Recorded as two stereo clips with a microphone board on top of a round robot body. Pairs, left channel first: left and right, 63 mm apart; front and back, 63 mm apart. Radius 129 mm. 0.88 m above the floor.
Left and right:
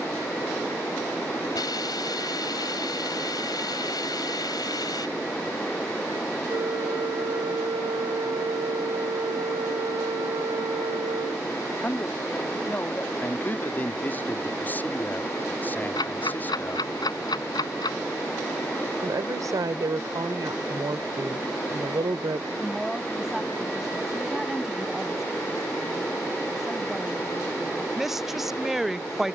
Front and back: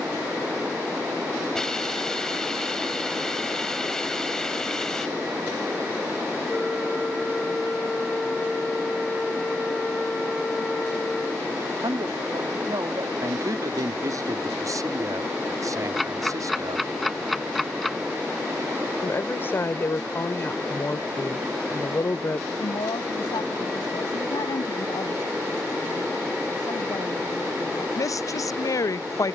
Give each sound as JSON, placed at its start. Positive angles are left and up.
{"t": 1.6, "sound": "a hiss", "azimuth_deg": 80}
{"t": 6.5, "sound": "a flute", "azimuth_deg": -80}
{"t": 11.8, "sound": "a woman speaking", "azimuth_deg": 160}
{"t": 13.2, "sound": "a man speaking", "azimuth_deg": 155}
{"t": 16.0, "sound": "ticking", "azimuth_deg": 90}
{"t": 19.0, "sound": "a woman speaking", "azimuth_deg": -60}
{"t": 22.6, "sound": "a woman speaking", "azimuth_deg": -5}
{"t": 28.0, "sound": "a woman speaking", "azimuth_deg": -5}